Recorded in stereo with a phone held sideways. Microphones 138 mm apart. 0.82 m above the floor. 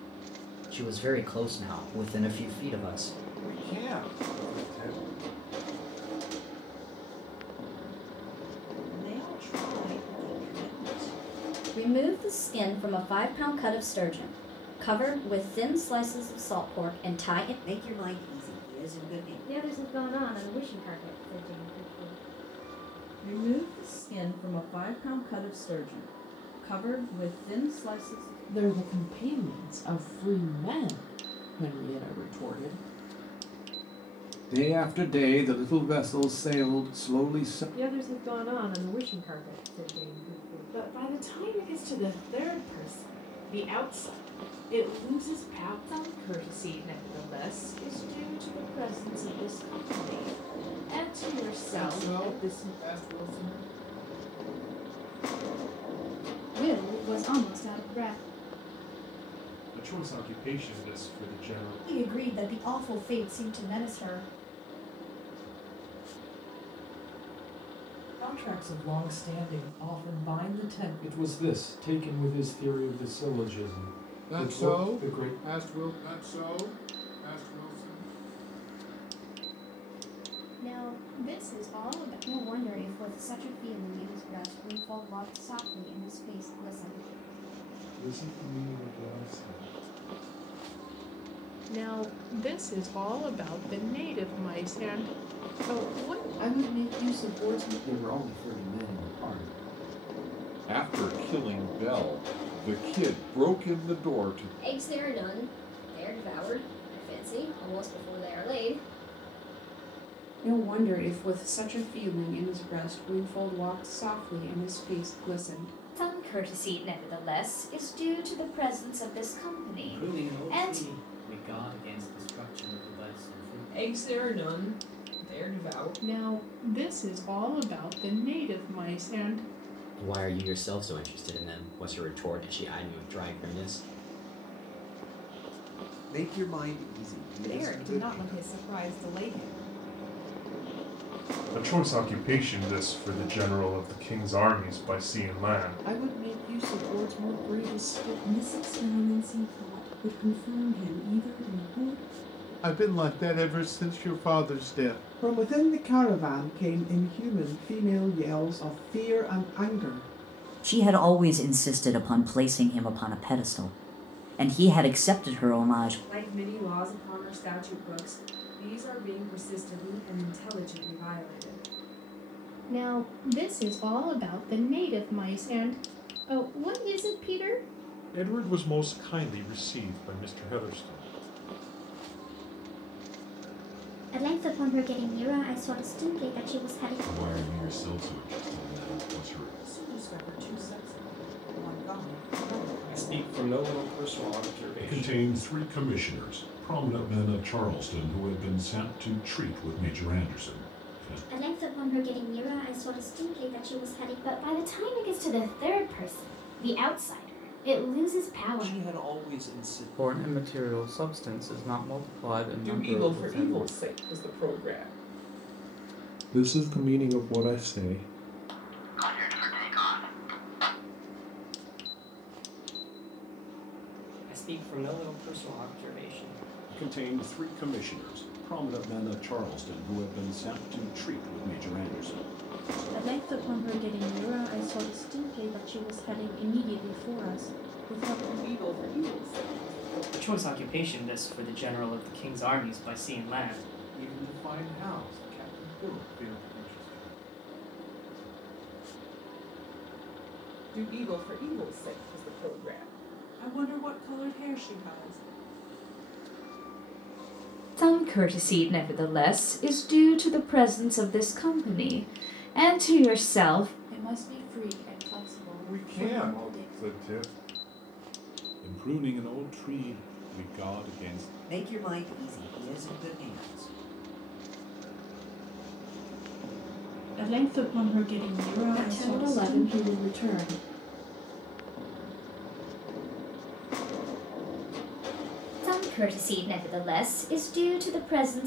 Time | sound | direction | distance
0.7 | a man speaking | 35° right (ahead or behind) | 1.0 m
3.4 | a man speaking | 30° left (ahead or behind) | 1.2 m
8.9 | a woman speaking | 70° left (ahead or behind) | 3 m
11.8 | a woman speaking | 50° left (ahead or behind) | 1.1 m
17.6 | a woman speaking | 60° left (ahead or behind) | 1.3 m
19.5 | a woman speaking | 60° left (ahead or behind) | 1.1 m
23.2 | a woman speaking | 70° left (ahead or behind) | 0.8 m
28.5 | a woman speaking | 40° left (ahead or behind) | 0.7 m
34.5 | a man speaking | 25° left (ahead or behind) | 0.9 m
37.8 | a woman speaking | 35° right (ahead or behind) | 0.7 m
40.7 | a woman speaking | 80° left | 2 m
45.9 | a woman speaking | 30° left (ahead or behind) | 0.8 m
51.7 | a man speaking | 65° left (ahead or behind) | 2 m
56.5 | a woman speaking | 80° left | 2.5 m
59.7 | a man speaking | 70° left (ahead or behind) | 2.5 m
61.8 | a woman speaking | 75° left (ahead or behind) | 3.5 m
68.2 | a woman speaking | 80° left | 3 m
71.0 | a man speaking | 70° left (ahead or behind) | 2.5 m
74.3 | a man speaking | 45° right (ahead or behind) | 0.6 m
76.0 | a man speaking | 65° left (ahead or behind) | 2 m
80.6 | a woman speaking | 65° left (ahead or behind) | 1.6 m
82.3 | a woman speaking | 35° left (ahead or behind) | 1.3 m
88.0 | a man speaking | 70° left (ahead or behind) | 3 m
91.7 | a woman speaking | 5° right (ahead or behind) | 0.6 m
96.4 | a woman speaking | 70° left (ahead or behind) | 2.5 m
97.8 | a man speaking | 55° right (ahead or behind) | 1.5 m
100.7 | a man speaking | 45° right (ahead or behind) | 0.8 m
104.6 | a woman speaking | 75° left (ahead or behind) | 3 m
110.4 | a woman speaking | 60° left (ahead or behind) | 2 m
116.0 | a woman speaking | 70° left (ahead or behind) | 3 m
119.8 | a man speaking | 60° right (ahead or behind) | 1.7 m
123.7 | a woman speaking | 80° left | 3 m
126.0 | a woman speaking | 60° right (ahead or behind) | 1.0 m
130.0 | a man speaking | 30° left (ahead or behind) | 1.0 m
136.1 | a woman speaking | 25° left (ahead or behind) | 0.8 m
137.4 | a woman speaking | 40° left (ahead or behind) | 0.7 m
141.5 | a man speaking | 50° right (ahead or behind) | 1.1 m
145.8 | a woman speaking | 50° right (ahead or behind) | 0.8 m
148.2 | a woman speaking | 65° right (ahead or behind) | 2.0 m
152.6 | a man speaking | 20° left (ahead or behind) | 0.5 m
155.2 | a woman speaking | 25° left (ahead or behind) | 0.7 m
160.6 | a man speaking | 15° right (ahead or behind) | 0.5 m
166.1 | a woman speaking | 80° left | 3.5 m
172.7 | a woman speaking | 75° right (ahead or behind) | 1.7 m
178.1 | a man speaking | 35° left (ahead or behind) | 0.7 m
184.1 | a woman speaking | 60° right (ahead or behind) | 0.7 m
187.1 | a man speaking | 70° right (ahead or behind) | 1.9 m
189.6 | a woman speaking | 70° left (ahead or behind) | 3 m
192.9 | a man speaking | 50° right (ahead or behind) | 1.4 m
194.8 | a man speaking | 75° left (ahead or behind) | 2 m
201.3 | a woman speaking | 70° left (ahead or behind) | 2.5 m
204.2 | a woman speaking | 75° left (ahead or behind) | 2.5 m
208.6 | a man speaking | 40° right (ahead or behind) | 0.7 m
210.0 | a man speaking | 25° right (ahead or behind) | 0.7 m
212.7 | a woman speaking | 70° right (ahead or behind) | 1.4 m
216.3 | a man speaking | 45° right (ahead or behind) | 0.6 m
218.5 | a man speaking | 40° left (ahead or behind) | 1.3 m
224.3 | a man speaking | 65° right (ahead or behind) | 1.1 m
226.7 | a man speaking | 25° left (ahead or behind) | 1.0 m
232.9 | a woman speaking | 25° right (ahead or behind) | 0.5 m
238.3 | a woman speaking | 70° left (ahead or behind) | 1.8 m
240.1 | a man speaking | 65° left (ahead or behind) | 1.4 m
244.0 | a man speaking | 55° right (ahead or behind) | 1.8 m
250.7 | a woman speaking | 35° right (ahead or behind) | 1.4 m
253.4 | a woman speaking | 65° left (ahead or behind) | 2 m
257.8 | a woman speaking | 35° left (ahead or behind) | 0.8 m
263.9 | a woman speaking | 30° right (ahead or behind) | 1.2 m
265.6 | a man speaking | 30° right (ahead or behind) | 1.0 m
268.6 | a man speaking | 55° right (ahead or behind) | 0.6 m
271.5 | a woman speaking | 60° left (ahead or behind) | 2 m
277.2 | a woman speaking | 50° right (ahead or behind) | 1.6 m
278.7 | a woman speaking | 75° left (ahead or behind) | 2 m
285.6 | a woman speaking | 40° right (ahead or behind) | 1.2 m